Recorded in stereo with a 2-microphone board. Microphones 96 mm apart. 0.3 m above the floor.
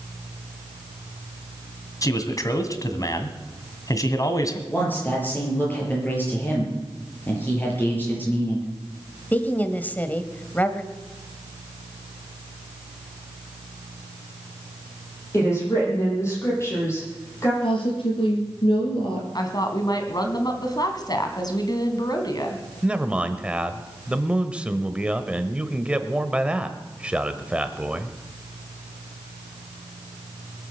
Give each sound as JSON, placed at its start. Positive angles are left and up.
{"t": 2.0, "sound": "a man speaking", "side_deg": 40, "distance_m": 1.9}
{"t": 4.7, "sound": "a man speaking", "side_deg": 20, "distance_m": 7.0}
{"t": 9.3, "sound": "a woman speaking", "side_deg": 20, "distance_m": 1.3}
{"t": 15.3, "sound": "a woman speaking", "side_deg": 30, "distance_m": 9.5}
{"t": 17.6, "sound": "a woman speaking", "side_deg": 65, "distance_m": 5.0}
{"t": 19.4, "sound": "a woman speaking", "side_deg": 45, "distance_m": 2.5}
{"t": 22.8, "sound": "a man speaking", "side_deg": -10, "distance_m": 1.1}